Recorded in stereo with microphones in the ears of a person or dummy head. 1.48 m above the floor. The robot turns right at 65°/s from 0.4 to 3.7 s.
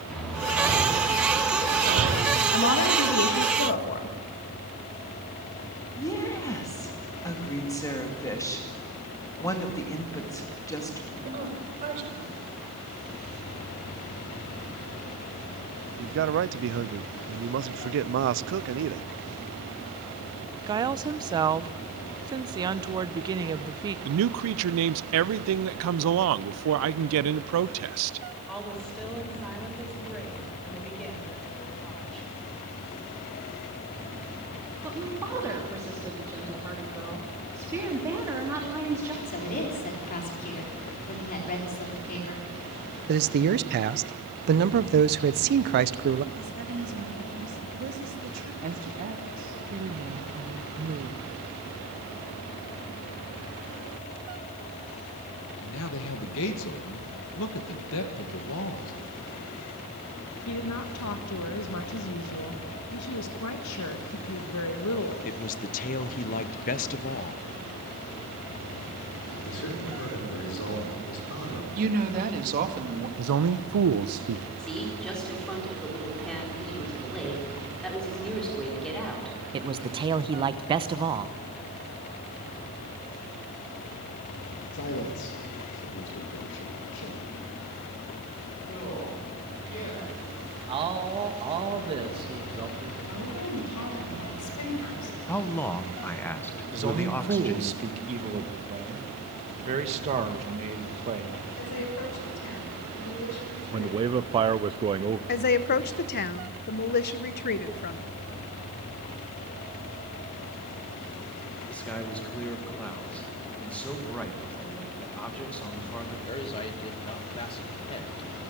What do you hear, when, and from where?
0.1 s hammering: centre (ahead or behind), 2.5 m; by 2.4 s 50° right (ahead or behind), 2.5 m
2.5 s a woman speaking: 55° left, 2 m; by 4.1 s 130° left, 2 m
6.0 s a woman speaking: 15° left (ahead or behind), 2.5 m
11.2 s a woman speaking: 40° right (ahead or behind), 5.5 m
16.0 s a man speaking: 65° right (ahead or behind), 0.5 m
20.7 s a woman speaking: 25° right (ahead or behind), 0.7 m
24.1 s a man speaking: 80° right, 0.6 m
28.5 s a woman speaking: 5° left (ahead or behind), 6 m
34.8 s a woman speaking: 20° right (ahead or behind), 2.5 m
39.2 s a woman speaking: 40° left (ahead or behind), 4 m
43.1 s a man speaking: 55° right (ahead or behind), 0.7 m
46.4 s a woman speaking: 60° right (ahead or behind), 3 m
48.6 s a woman speaking: 45° right (ahead or behind), 1.1 m
55.6 s a man speaking: 70° left (ahead or behind), 1.8 m
60.5 s a woman speaking: 80° left, 1.5 m
65.2 s a man speaking: 45° left (ahead or behind), 1.0 m
69.5 s a man speaking: 70° left (ahead or behind), 5 m
71.8 s a woman speaking: 45° right (ahead or behind), 2 m
73.2 s a man speaking: 85° right, 0.9 m
74.6 s a woman speaking: centre (ahead or behind), 4.5 m
79.5 s a man speaking: 30° right (ahead or behind), 1.0 m
84.7 s a man speaking: 65° left (ahead or behind), 2 m
88.6 s a man speaking: 45° left (ahead or behind), 6.5 m
90.7 s a man speaking: 30° right (ahead or behind), 1.8 m
93.1 s a woman speaking: 80° left, 7 m
95.3 s a man speaking: 10° left (ahead or behind), 1.0 m
96.7 s a man speaking: 35° right (ahead or behind), 2.0 m
101.6 s a woman speaking: 85° left, 7 m
103.7 s a man speaking: 30° right (ahead or behind), 0.5 m
105.3 s a woman speaking: 50° left (ahead or behind), 1.0 m
111.7 s a man speaking: 5° left (ahead or behind), 2 m
116.3 s a man speaking: 30° left (ahead or behind), 1.9 m